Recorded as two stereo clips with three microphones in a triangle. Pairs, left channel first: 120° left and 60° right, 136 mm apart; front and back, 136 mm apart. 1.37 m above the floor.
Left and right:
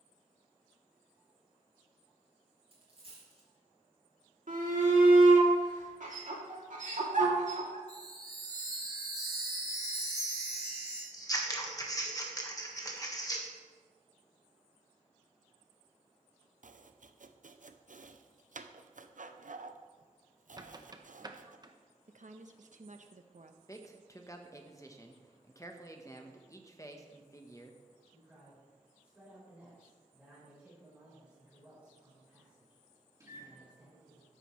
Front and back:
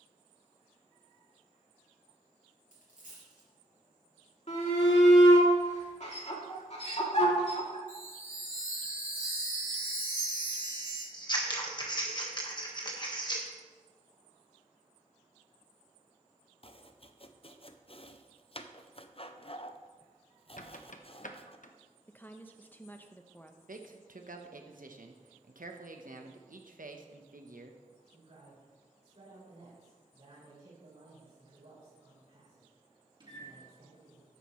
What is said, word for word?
Kindness was too much for the poor. Fix took up a position and carefully examined each face and figure. She cried, "Spread out the nets, that I may take the lions and dwell upon the passage."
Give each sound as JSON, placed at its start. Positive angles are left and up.
{"t": 2.7, "sound": "a dropped coin", "azimuth_deg": -15, "distance_m": 5.0}
{"t": 4.5, "sound": "a shout", "azimuth_deg": -40, "distance_m": 3.0}
{"t": 7.9, "sound": "a chime", "azimuth_deg": 0, "distance_m": 4.5}
{"t": 11.1, "sound": "scissors", "azimuth_deg": 55, "distance_m": 1.5}
{"t": 16.6, "sound": "chopping", "azimuth_deg": -45, "distance_m": 0.6}
{"t": 20.6, "sound": "a squeak", "azimuth_deg": 0, "distance_m": 0.8}
{"t": 22.1, "sound": "a woman speaking", "azimuth_deg": -75, "distance_m": 0.9}
{"t": 23.7, "sound": "a man speaking", "azimuth_deg": -175, "distance_m": 1.1}
{"t": 28.1, "sound": "a man speaking", "azimuth_deg": -140, "distance_m": 4.5}
{"t": 33.2, "sound": "a microwave", "azimuth_deg": -125, "distance_m": 2.0}